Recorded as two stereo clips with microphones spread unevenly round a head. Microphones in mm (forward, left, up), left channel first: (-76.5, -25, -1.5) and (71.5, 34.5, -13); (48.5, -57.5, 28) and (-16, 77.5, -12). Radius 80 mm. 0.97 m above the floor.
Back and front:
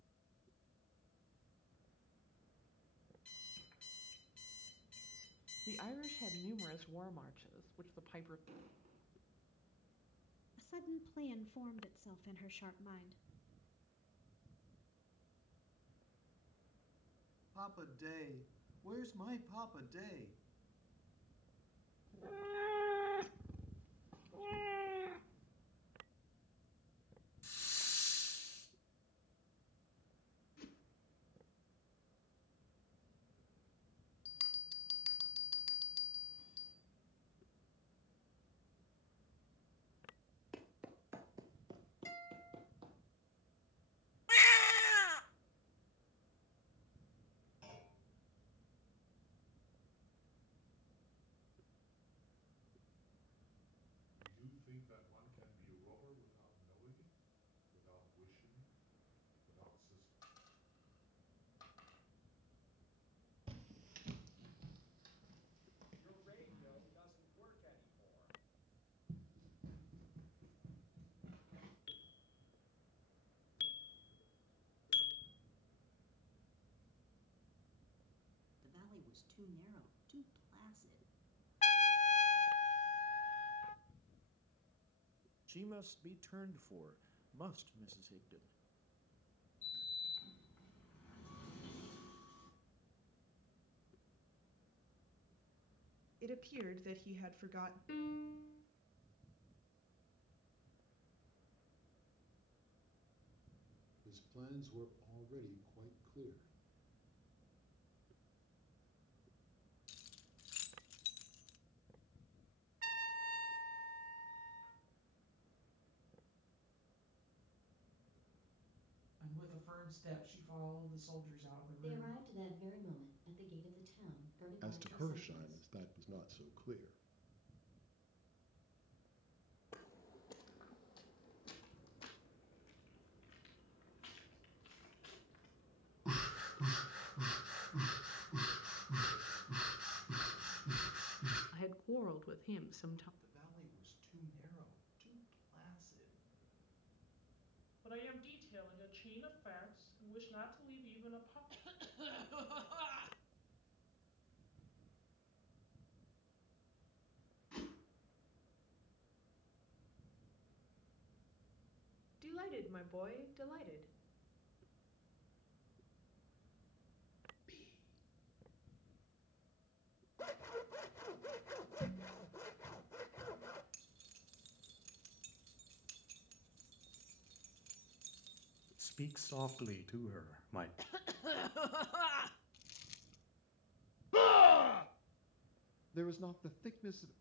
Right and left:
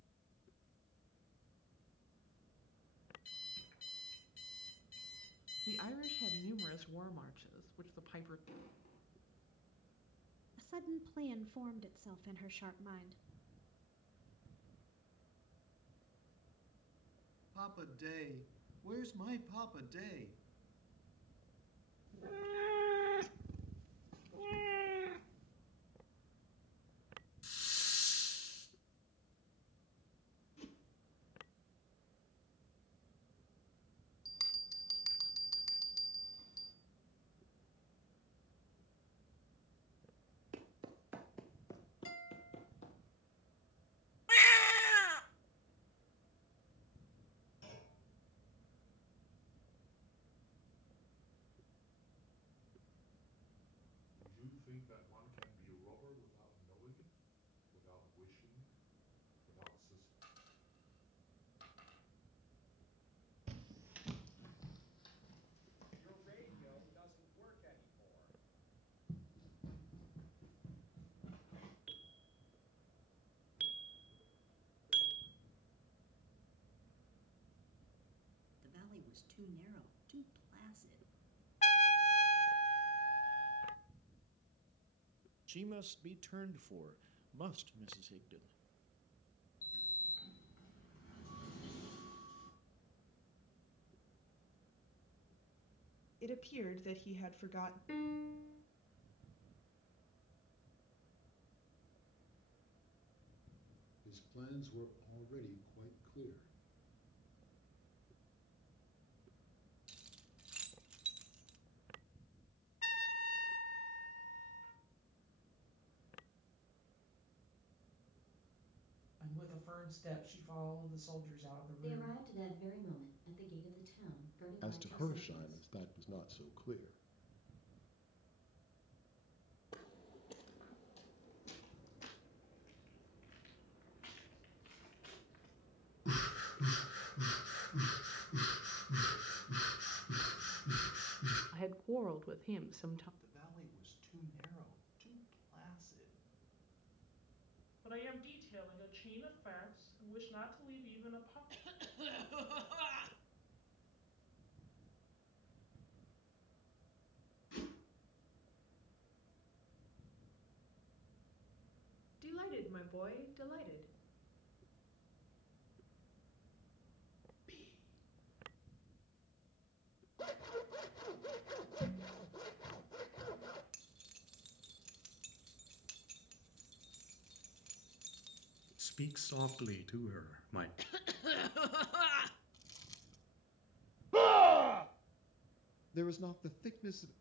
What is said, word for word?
The Irish had numerous war marches, which the piper... A sudden plan formed itself in her sharp mind. Papa Day, where's my Papa Day? Think that one can be a robber without knowing it, without wishing, without suspicion. Your radio doesn't work anymore. The valley was too narrow, too placid. She must be turned for, must Missus Higdon. It appeared that he had forgotten. His plans were already quite clear. And with a firm step, she followed the soldiers out of the room. They arrived at that very moment at the gate of the town. As to her shyness, that was not so clear. I had quarreled with him sometime. The valley was too narrow, too placid. But I am detailing a chain of facts and wish not to leave even a puff. Delighted, my boy, delighted. B. Speak softly to her, Mike. There is not the thickness of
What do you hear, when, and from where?
3.2 s an alarm clock: 75° right, 4.5 m
5.7 s a woman speaking: 75° right, 1.0 m
8.5 s an explosion: 30° right, 2.0 m
10.6 s a woman speaking: 150° left, 0.6 m
17.6 s a man speaking: 95° left, 1.4 m
22.1 s a cat meowing: 100° left, 0.7 m
27.4 s a hiss: 80° right, 1.5 m
30.6 s a whoosh: 120° right, 0.7 m
34.2 s a bell: 115° right, 1.2 m
40.5 s footsteps: 120° left, 1.0 m; by 43.0 s 40° right, 2 m
42.0 s a guitar: 85° right, 1.9 m
44.3 s a baby crying: 100° right, 0.6 m
47.6 s a clunk: 60° right, 5 m
54.2 s a man speaking: 10° left, 4 m
60.2 s a dropped coin: 90° right, 3.5 m
63.5 s footsteps: 70° left, 1.2 m; by 67.0 s 25° right, 4.5 m
66.0 s a man speaking: 95° right, 5 m
69.1 s running footsteps: 15° right, 1.5 m
71.9 s a bell: 155° right, 1.1 m
78.6 s a man speaking: 85° left, 2 m
81.6 s a trumpet: 110° right, 0.5 m
85.5 s a man speaking: 95° left, 0.7 m
89.6 s a sliding door: 75° right, 4.5 m
96.2 s a woman speaking: 10° right, 1.3 m
97.9 s a piano: 120° right, 2.5 m
104.0 s a man speaking: 45° right, 2.5 m
109.9 s keys jangling: 165° right, 0.6 m
112.8 s a trumpet: 15° right, 1.8 m
119.2 s a woman speaking: 25° left, 4 m
121.8 s a woman speaking: 30° right, 3 m
124.6 s a man speaking: 5° right, 0.8 m
129.7 s footsteps: 95° right, 1.2 m; by 136.7 s 105° right, 5.5 m
136.1 s breathing: 65° right, 2.5 m
141.5 s a woman speaking: 165° right, 0.9 m
143.2 s a man speaking: 20° left, 3 m
147.8 s a woman speaking: 100° right, 5 m
151.5 s a cough: 80° left, 2 m
157.5 s a whoosh: 75° right, 3.5 m
162.2 s a woman speaking: 65° right, 2.5 m
167.5 s whispering: 120° right, 1.8 m
170.2 s scissors: 95° right, 0.8 m
173.7 s keys jangling: 30° left, 1.4 m
178.8 s a man speaking: 80° right, 0.8 m
180.8 s a cough: 85° right, 0.5 m
182.5 s crumpling: 130° right, 0.8 m
184.1 s a scream: 170° right, 0.5 m
185.9 s a man speaking: 75° right, 0.6 m